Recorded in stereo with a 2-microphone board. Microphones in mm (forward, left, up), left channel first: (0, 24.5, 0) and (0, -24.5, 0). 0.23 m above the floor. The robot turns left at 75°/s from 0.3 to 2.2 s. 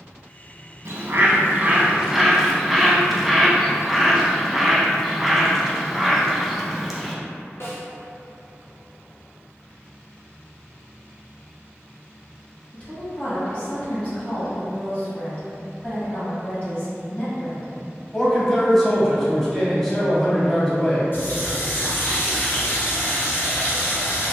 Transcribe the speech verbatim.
Total product is sometimes called the gross rent, but economic rent is net rent. Four Confederate soldiers were standing several hundred yards away.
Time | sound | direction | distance
0.8 | a bird | 75° right | 0.6 m
7.6 | a snare drum | 60° left (ahead or behind) | 1.3 m
12.7 | a woman speaking | 35° left (ahead or behind) | 1.9 m
18.1 | a man speaking | 5° left (ahead or behind) | 1.0 m
21.1 | a running tap | 50° left (ahead or behind) | 1.2 m